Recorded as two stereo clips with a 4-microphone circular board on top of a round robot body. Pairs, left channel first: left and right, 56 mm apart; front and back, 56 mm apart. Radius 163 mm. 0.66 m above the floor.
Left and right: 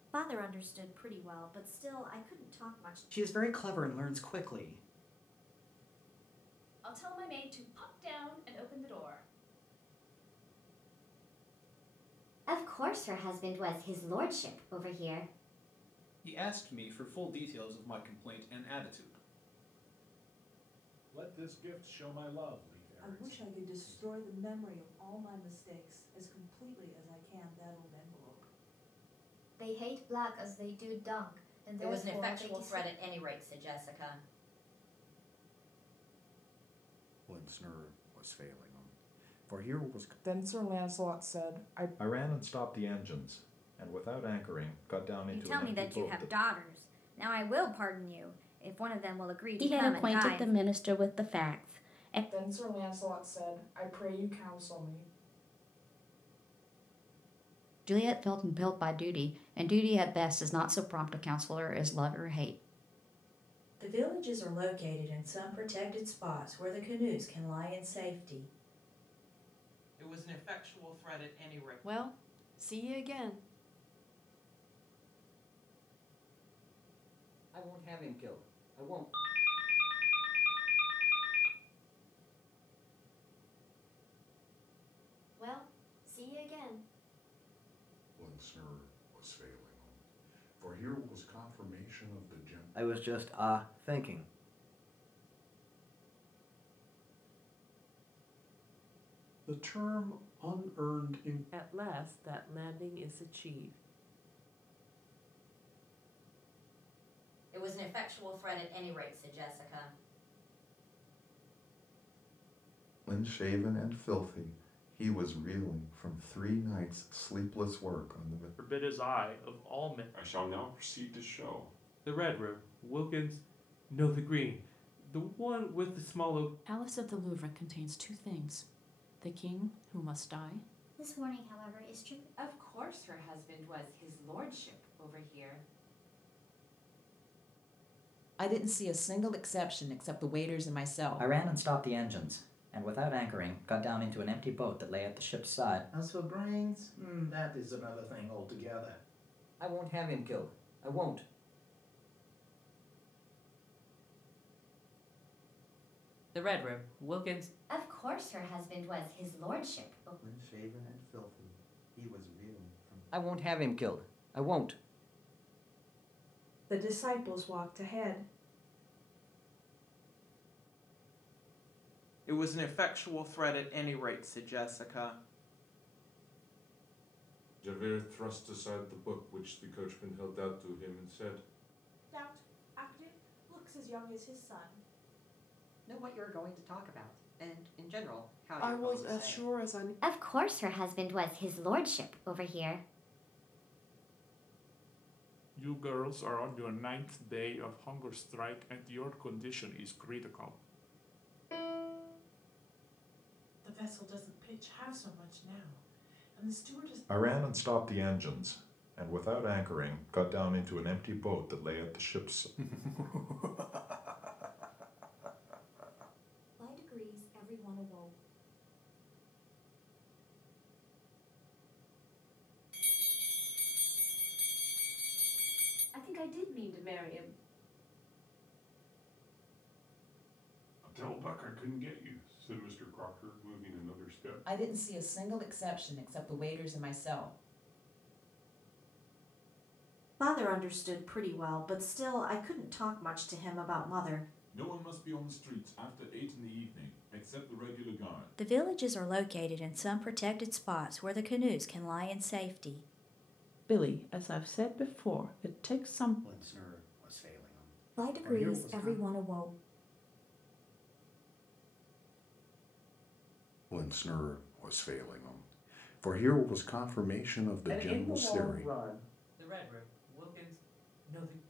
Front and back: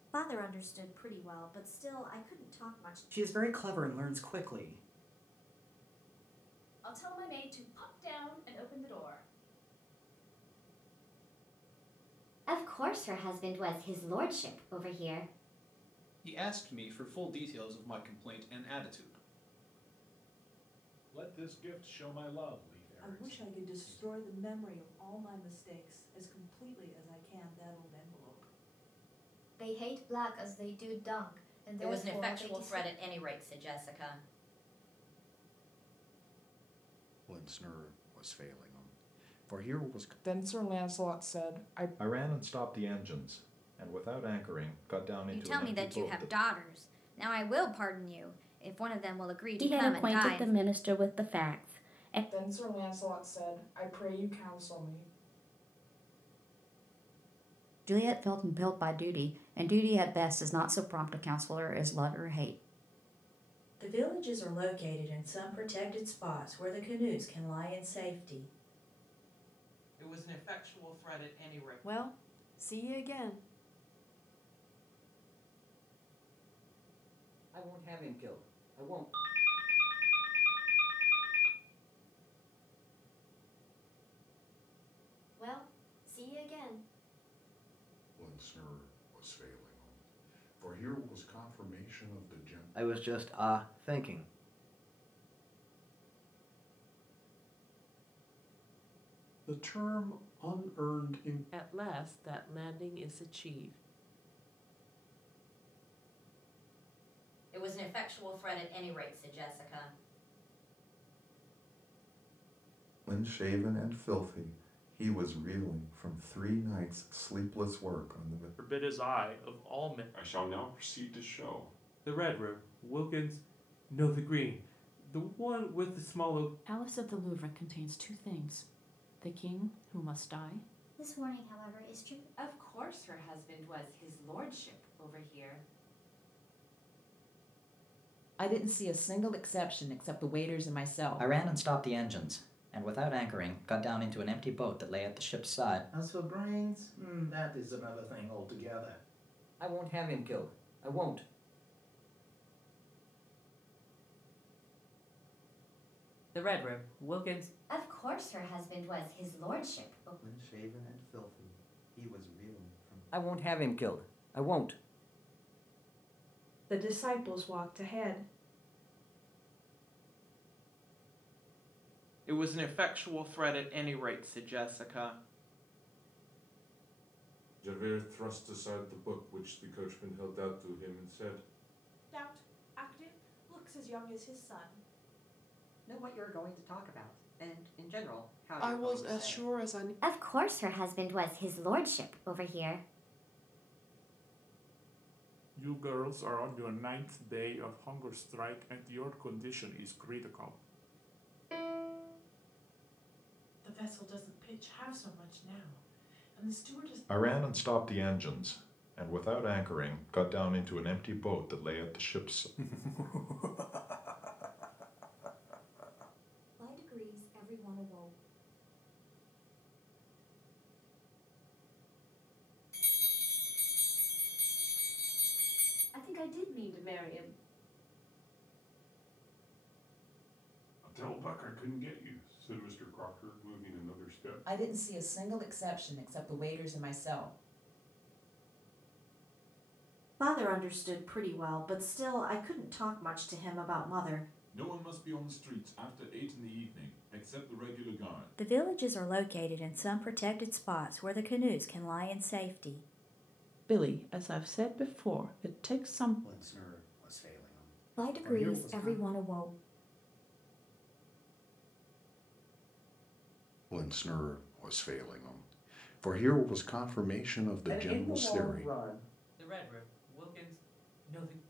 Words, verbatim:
Father understood pretty well, but still, I couldn't talk much. She is very clever and learns quickly. I'll tell my maid to pop down and open the door. Of course her husband was his lordship over here. He asked me for full details of my complaint and attitude. Let this gift show my love, Leaf Aerith. I wish I could destroy the memory of all my mistakes as completely as I can that old envelope. They hate black as they do dunk, and it was an effectual threat at any rate, said Jessica. Linsner was failing him, for here was... Then Sir Lancelot said, I... I ran and stopped the engines, and without anchoring, got down into... You tell me that you have daughters. Now I will pardon you, if one of them will agree to come and guide. He had acquainted the minister with the facts. And then Sir Lancelot said, I pray you counsel me. Juliet felt impelled by duty, and duty at best is not so prompt a counselor as love or hate. The villages are located in some protected spots where the canoes can lie in safety. It was an effectual threat at any rate. Well, see you again. I won't have him killed. I won't. Well, see you again. Linsner was failing him, for here was confirmation of the gem. I was just, ah, uh, thinking. The term unearned in... At last, that landing is achieved. It was an effectual threat at any rate, said Jessica. Clean-shaven and filthy, he was reeling from three nights' sleepless work on the... Forbid his eye of all men. I shall now proceed to show. The red room, Wilkins, no, the green. The one with the small oak... Palace of the Louvre contains two things. The king, who must die. This warning, however, is true. Of course her husband was his lordship over here. I didn't see a single exception except the waiters and myself. I ran and stopped the engines, and without anchoring, got down into an empty boat that lay at the ship's side. As for brains, mm, that is another thing altogether. I won't have him killed. I won't. The red room, Wilkins. Of course her husband was his lordship. Clean-shaven and filthy, he was reeling from... I won't have him killed. I won't. The disciples walked ahead. It was an effectual threat at any rate, said Jessica. Javert thrust aside the book which the coachman held out to him and said, Stout, active, looks as young as his son. Know what you're going to talk about, and in general, how you're I was as say. Sure as I... Of course her husband was his lordship over here. You girls are on your ninth day of hunger strike, and your condition is critical. The vessel doesn't pitch half so much now, and the steward is... I ran and stopped the engines, and without anchoring, got down into an empty boat that lay at the ship's... By degrees, everyone awoke. I think I did mean to marry him. I'll tell Buck I couldn't get you, said Mister Crocker, moving another step. I didn't see a single exception except the waiters and myself. Father understood pretty well, but still I couldn't talk much to him about Mother. No one must be on the streets after eight in the evening, except the regular guard. The villages are located in some protected spots where the canoes can lie in safety. Billy, as I've said before, it takes some... Linsner was failing him. By degrees, everyone awoke. Linsner was failing him, for here was confirmation of the general's theory. Run. The red room, Wilkins, no, the...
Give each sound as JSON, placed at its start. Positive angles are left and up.
{"t": 0.1, "sound": "a woman speaking", "azimuth_deg": -30, "distance_m": 0.6}
{"t": 3.1, "sound": "a man speaking", "azimuth_deg": 155, "distance_m": 1.0}
{"t": 6.8, "sound": "a woman speaking", "azimuth_deg": -10, "distance_m": 1.7}
{"t": 12.5, "sound": "a woman speaking", "azimuth_deg": -110, "distance_m": 1.3}
{"t": 16.2, "sound": "a man speaking", "azimuth_deg": 65, "distance_m": 1.3}
{"t": 21.1, "sound": "a man speaking", "azimuth_deg": -65, "distance_m": 1.4}
{"t": 23.0, "sound": "a woman speaking", "azimuth_deg": -65, "distance_m": 1.7}
{"t": 29.6, "sound": "a woman speaking", "azimuth_deg": -70, "distance_m": 1.9}
{"t": 31.8, "sound": "a woman speaking", "azimuth_deg": -90, "distance_m": 1.3}
{"t": 37.3, "sound": "a man speaking", "azimuth_deg": -105, "distance_m": 0.6}
{"t": 40.2, "sound": "a woman speaking", "azimuth_deg": -80, "distance_m": 0.7}
{"t": 42.0, "sound": "a man speaking", "azimuth_deg": 130, "distance_m": 0.7}
{"t": 45.3, "sound": "a woman speaking", "azimuth_deg": -100, "distance_m": 0.7}
{"t": 49.6, "sound": "a woman speaking", "azimuth_deg": -145, "distance_m": 0.6}
{"t": 52.3, "sound": "a woman speaking", "azimuth_deg": -20, "distance_m": 2.0}
{"t": 57.9, "sound": "a woman speaking", "azimuth_deg": -155, "distance_m": 0.6}
{"t": 63.8, "sound": "a woman speaking", "azimuth_deg": -50, "distance_m": 2.0}
{"t": 70.0, "sound": "a woman speaking", "azimuth_deg": -15, "distance_m": 2.0}
{"t": 71.8, "sound": "a woman speaking", "azimuth_deg": -15, "distance_m": 0.7}
{"t": 77.5, "sound": "a man speaking", "azimuth_deg": -175, "distance_m": 1.3}
{"t": 79.1, "sound": "a ringtone", "azimuth_deg": -145, "distance_m": 0.6}
{"t": 85.4, "sound": "a woman speaking", "azimuth_deg": -55, "distance_m": 2.5}
{"t": 88.2, "sound": "a man speaking", "azimuth_deg": -60, "distance_m": 2.0}
{"t": 92.8, "sound": "a man speaking", "azimuth_deg": -125, "distance_m": 0.7}
{"t": 99.5, "sound": "a man speaking", "azimuth_deg": -45, "distance_m": 1.5}
{"t": 101.5, "sound": "a woman speaking", "azimuth_deg": -100, "distance_m": 0.8}
{"t": 107.5, "sound": "a woman speaking", "azimuth_deg": -60, "distance_m": 2.5}
{"t": 113.1, "sound": "a man speaking", "azimuth_deg": 145, "distance_m": 1.1}
{"t": 118.6, "sound": "a man speaking", "azimuth_deg": 80, "distance_m": 1.0}
{"t": 120.1, "sound": "a man speaking", "azimuth_deg": -65, "distance_m": 2.0}
{"t": 122.1, "sound": "a man speaking", "azimuth_deg": 35, "distance_m": 0.7}
{"t": 126.7, "sound": "a woman speaking", "azimuth_deg": -10, "distance_m": 0.8}
{"t": 131.0, "sound": "a woman speaking", "azimuth_deg": 0, "distance_m": 1.8}
{"t": 132.4, "sound": "a woman speaking", "azimuth_deg": -55, "distance_m": 2.0}
{"t": 138.4, "sound": "a woman speaking", "azimuth_deg": 10, "distance_m": 0.8}
{"t": 141.2, "sound": "a man speaking", "azimuth_deg": -100, "distance_m": 0.9}
{"t": 145.9, "sound": "a man speaking", "azimuth_deg": -140, "distance_m": 1.1}
{"t": 149.6, "sound": "a man speaking", "azimuth_deg": -125, "distance_m": 1.1}
{"t": 156.3, "sound": "a man speaking", "azimuth_deg": -5, "distance_m": 0.8}
{"t": 157.7, "sound": "a woman speaking", "azimuth_deg": -20, "distance_m": 2.5}
{"t": 160.2, "sound": "a man speaking", "azimuth_deg": -70, "distance_m": 1.6}
{"t": 163.1, "sound": "a man speaking", "azimuth_deg": -25, "distance_m": 0.6}
{"t": 166.7, "sound": "a woman speaking", "azimuth_deg": -115, "distance_m": 1.3}
{"t": 172.3, "sound": "a woman speaking", "azimuth_deg": 120, "distance_m": 0.8}
{"t": 177.6, "sound": "a man speaking", "azimuth_deg": -175, "distance_m": 1.0}
{"t": 182.1, "sound": "a woman speaking", "azimuth_deg": -85, "distance_m": 1.6}
{"t": 185.9, "sound": "a man speaking", "azimuth_deg": -10, "distance_m": 1.1}
{"t": 188.6, "sound": "a woman speaking", "azimuth_deg": 85, "distance_m": 0.9}
{"t": 190.0, "sound": "a woman speaking", "azimuth_deg": -150, "distance_m": 0.7}
{"t": 195.6, "sound": "a woman speaking", "azimuth_deg": 165, "distance_m": 0.9}
{"t": 201.5, "sound": "a piano", "azimuth_deg": 110, "distance_m": 1.3}
{"t": 203.6, "sound": "a woman speaking", "azimuth_deg": -60, "distance_m": 2.5}
{"t": 207.1, "sound": "a man speaking", "azimuth_deg": -65, "distance_m": 0.8}
{"t": 212.6, "sound": "laughter", "azimuth_deg": -30, "distance_m": 0.6}
{"t": 216.6, "sound": "a woman speaking", "azimuth_deg": -160, "distance_m": 1.5}
{"t": 222.7, "sound": "a bell", "azimuth_deg": -20, "distance_m": 2.5}
{"t": 225.9, "sound": "a woman speaking", "azimuth_deg": -20, "distance_m": 2.0}
{"t": 230.8, "sound": "a man speaking", "azimuth_deg": -25, "distance_m": 1.5}
{"t": 234.5, "sound": "a woman speaking", "azimuth_deg": -155, "distance_m": 1.5}
{"t": 240.2, "sound": "a woman speaking", "azimuth_deg": -145, "distance_m": 1.3}
{"t": 244.5, "sound": "a man speaking", "azimuth_deg": 125, "distance_m": 1.5}
{"t": 248.4, "sound": "a woman speaking", "azimuth_deg": 5, "distance_m": 0.7}
{"t": 253.7, "sound": "a woman speaking", "azimuth_deg": 125, "distance_m": 0.7}
{"t": 256.2, "sound": "a man speaking", "azimuth_deg": -25, "distance_m": 1.3}
{"t": 258.0, "sound": "a woman speaking", "azimuth_deg": -60, "distance_m": 1.0}
{"t": 263.7, "sound": "a man speaking", "azimuth_deg": 65, "distance_m": 0.8}
{"t": 267.7, "sound": "a woman speaking", "azimuth_deg": -15, "distance_m": 1.7}
{"t": 269.4, "sound": "a man speaking", "azimuth_deg": -80, "distance_m": 1.7}